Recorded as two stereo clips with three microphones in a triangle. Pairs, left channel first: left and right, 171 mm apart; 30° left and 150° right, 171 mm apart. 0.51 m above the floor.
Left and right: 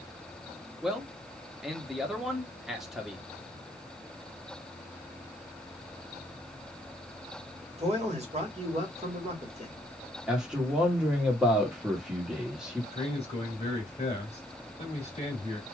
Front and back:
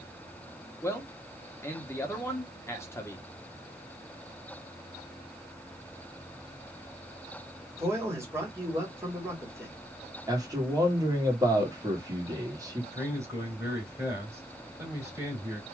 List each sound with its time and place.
0.8 s a man speaking: 10° right, 0.9 m
7.8 s a man speaking: 85° right, 1.7 m
10.3 s a man speaking: 165° right, 1.3 m
12.9 s a man speaking: 135° left, 1.6 m